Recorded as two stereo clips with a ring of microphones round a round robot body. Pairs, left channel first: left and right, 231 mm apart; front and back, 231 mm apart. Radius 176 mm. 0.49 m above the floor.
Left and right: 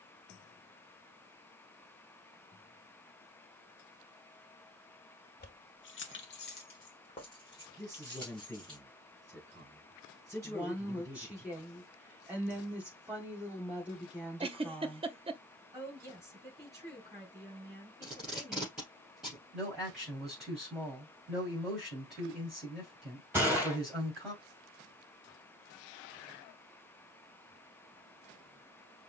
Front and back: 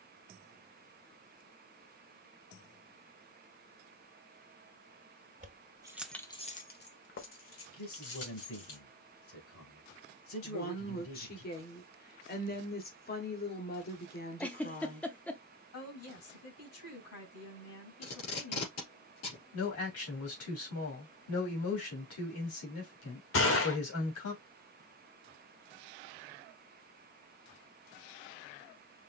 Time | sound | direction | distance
5.4 | keys jangling | 125° left | 1.5 m
7.8 | a man speaking | 15° right | 3 m
10.4 | a woman speaking | 10° right | 1.7 m
14.4 | a giggle | 75° right | 0.7 m
15.7 | a woman speaking | 15° right | 3.5 m
18.0 | tape being pulled | straight ahead | 3 m
19.5 | a man speaking | straight ahead | 3 m
23.3 | a gunshot | 10° right | 1.7 m